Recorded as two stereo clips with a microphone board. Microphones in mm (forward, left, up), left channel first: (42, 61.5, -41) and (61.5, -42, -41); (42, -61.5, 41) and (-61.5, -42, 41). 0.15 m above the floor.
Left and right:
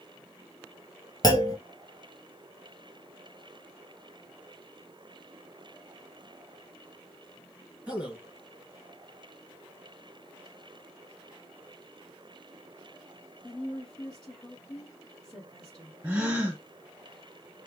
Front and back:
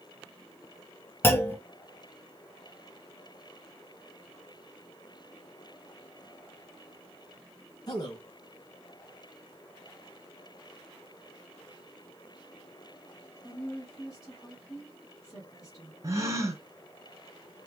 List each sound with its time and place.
1.2 s a clunk: 55° left, 0.9 m
7.9 s a man speaking: 10° right, 2 m
13.4 s a woman speaking: 25° left, 1.9 m
16.0 s a gasp: 150° right, 1.7 m